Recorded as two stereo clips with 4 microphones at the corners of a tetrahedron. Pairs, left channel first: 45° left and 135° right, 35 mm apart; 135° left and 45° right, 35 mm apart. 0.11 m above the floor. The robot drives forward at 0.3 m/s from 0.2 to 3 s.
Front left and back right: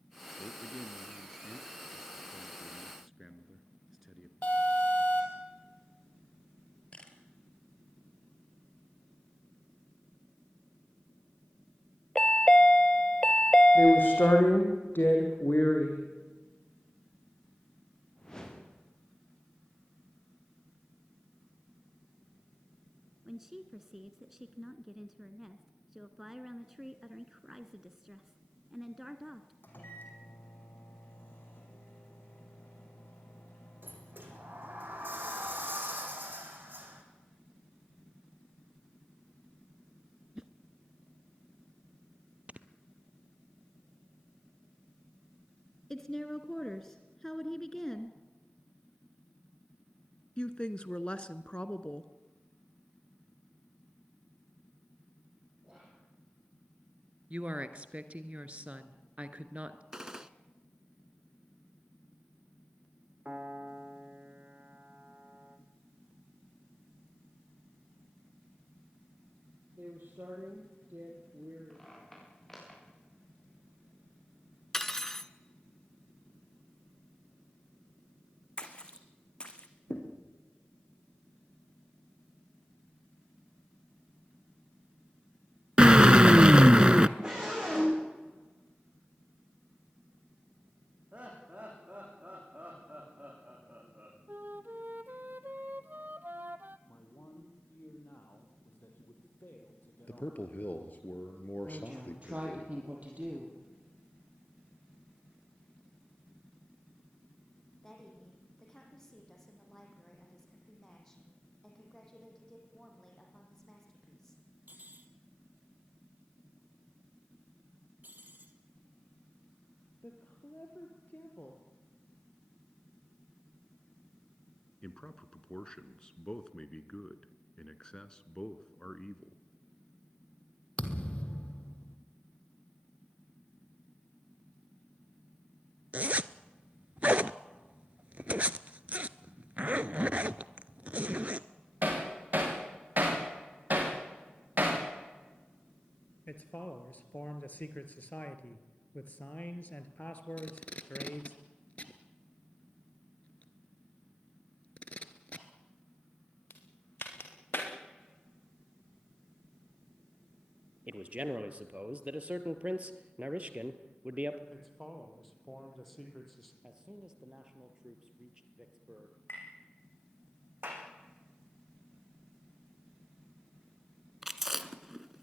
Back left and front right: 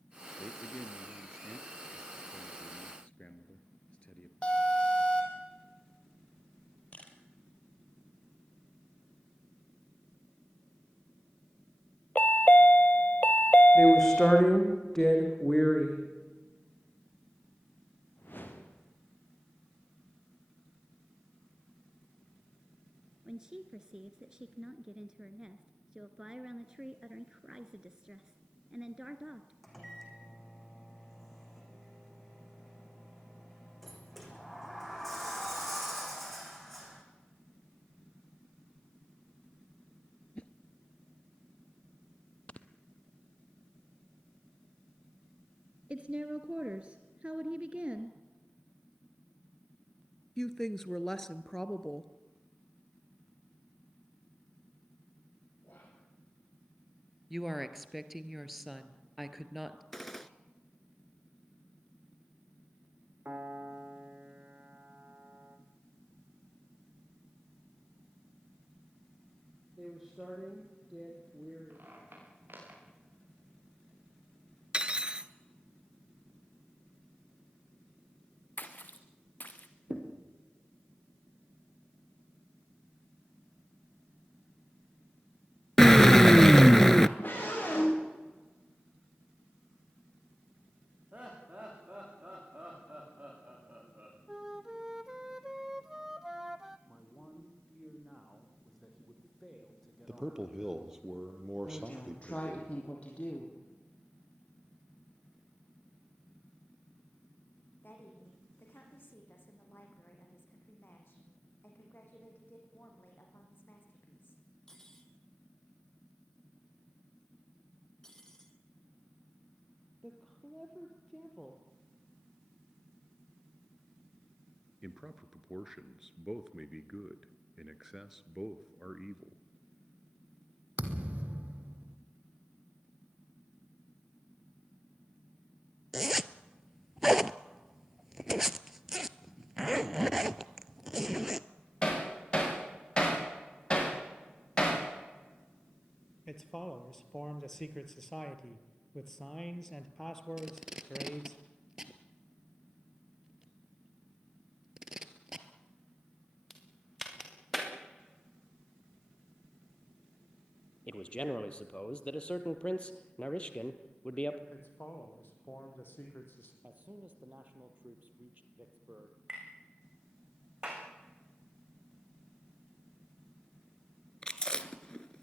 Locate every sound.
0.4 s a man speaking: 100° left, 1.6 m; by 4.3 s 145° left, 1.8 m
4.4 s an alarm: 80° left, 4 m
6.9 s a camera shutter: 95° left, 3 m
12.2 s a chime: 105° left, 0.9 m
13.8 s a woman speaking: 55° left, 6.5 m
18.2 s a whoosh: 115° left, 3.5 m
23.2 s a woman speaking: 75° right, 1.1 m
29.6 s a microwave: 45° left, 5 m
33.8 s a sliding door: 140° right, 4.5 m
40.4 s a whoosh: 170° left, 0.7 m
42.5 s snoring: 175° right, 0.9 m
45.9 s a woman speaking: 30° right, 1.5 m
50.4 s a woman speaking: 65° left, 1.3 m
55.6 s whispering: 155° left, 6.5 m
57.3 s a woman speaking: 130° right, 1.8 m
59.9 s a gunshot: 150° right, 1.0 m
63.2 s a piano: 85° right, 4 m
69.8 s a woman speaking: 125° right, 4.5 m
71.7 s a squeak: 35° right, 9 m
74.7 s cutlery clinking: 30° right, 1.0 m
78.6 s a splash: 100° left, 2.0 m
79.9 s a thud: 15° left, 4.5 m
85.8 s a drill: 155° right, 0.8 m
87.2 s a scream: 155° left, 9.5 m
91.1 s laughter: 90° right, 9.5 m
94.3 s a flute: 120° right, 1.1 m
96.9 s a man speaking: 50° left, 4.5 m
100.1 s a man speaking: 30° left, 3 m
101.7 s a woman speaking: straight behind, 4.5 m
107.8 s a woman speaking: 120° left, 5.5 m
114.7 s cutlery clinking: 150° right, 2.5 m
120.0 s a woman speaking: 45° left, 2.5 m
124.8 s a man speaking: 20° left, 1.3 m
130.8 s a thud: 5° right, 1.8 m
135.9 s a zipper: 125° right, 0.6 m
141.8 s hammering: 165° right, 8 m
146.3 s a man speaking: 60° left, 2.5 m
150.4 s tape being pulled: 20° left, 1.7 m
156.5 s a crack: 45° left, 5 m
160.9 s a man speaking: 175° right, 2 m
164.5 s a man speaking: 130° left, 5 m
166.6 s a man speaking: 75° right, 3 m
169.3 s tapping: 25° left, 7.5 m
170.6 s a clap: 105° right, 6.5 m
174.2 s chewing: 155° left, 1.3 m